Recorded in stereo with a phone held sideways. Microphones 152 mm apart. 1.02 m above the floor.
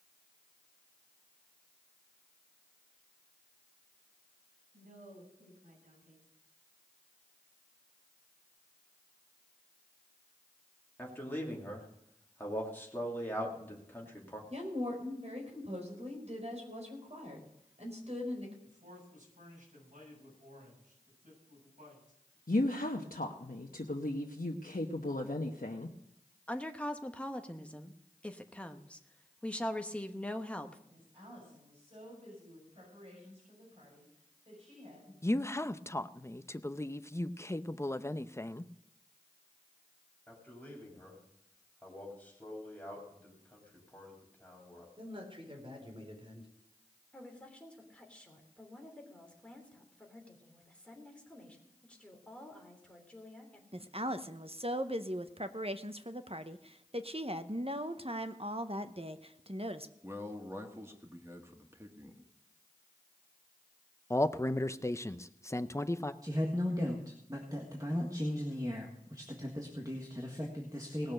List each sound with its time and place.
4.7 s a woman speaking: 70° right (ahead or behind), 7 m
11.0 s a man speaking: 15° left (ahead or behind), 2.5 m
14.5 s a woman speaking: 50° right (ahead or behind), 5 m
18.6 s a man speaking: 60° right (ahead or behind), 8 m
22.5 s a woman speaking: 80° left, 1.0 m
26.5 s a woman speaking: 10° left (ahead or behind), 1.1 m
30.9 s a woman speaking: 40° right (ahead or behind), 6.5 m
35.2 s a woman speaking: 20° left (ahead or behind), 0.6 m
40.3 s a man speaking: 10° left (ahead or behind), 4 m
45.0 s a man speaking: 35° right (ahead or behind), 4 m
47.1 s a woman speaking: 10° left (ahead or behind), 3 m
53.7 s a woman speaking: 45° right (ahead or behind), 0.8 m
60.0 s a man speaking: 20° right (ahead or behind), 1.6 m
64.1 s a man speaking: 20° left (ahead or behind), 0.7 m
66.2 s a man speaking: 25° right (ahead or behind), 1.7 m